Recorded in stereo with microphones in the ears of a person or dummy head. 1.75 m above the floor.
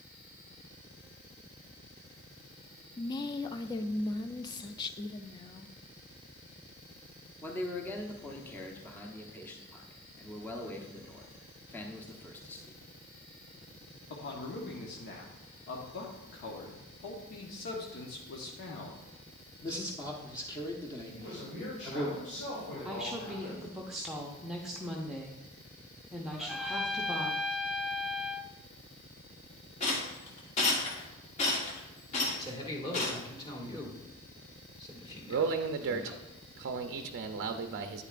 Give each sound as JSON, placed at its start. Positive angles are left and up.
{"t": 3.0, "sound": "a woman speaking", "side_deg": 20, "distance_m": 0.6}
{"t": 7.4, "sound": "a man speaking", "side_deg": 10, "distance_m": 0.9}
{"t": 14.1, "sound": "a man speaking", "side_deg": 60, "distance_m": 1.2}
{"t": 19.6, "sound": "a man speaking", "side_deg": 20, "distance_m": 1.2}
{"t": 21.1, "sound": "a man speaking", "side_deg": 80, "distance_m": 3.0}
{"t": 22.9, "sound": "a woman speaking", "side_deg": -5, "distance_m": 0.9}
{"t": 26.3, "sound": "a trumpet", "side_deg": 0, "distance_m": 0.6}
{"t": 29.8, "sound": "a rattle", "side_deg": 40, "distance_m": 1.6}
{"t": 32.3, "sound": "a man speaking", "side_deg": 25, "distance_m": 2.0}
{"t": 35.3, "sound": "a man speaking", "side_deg": -60, "distance_m": 0.6}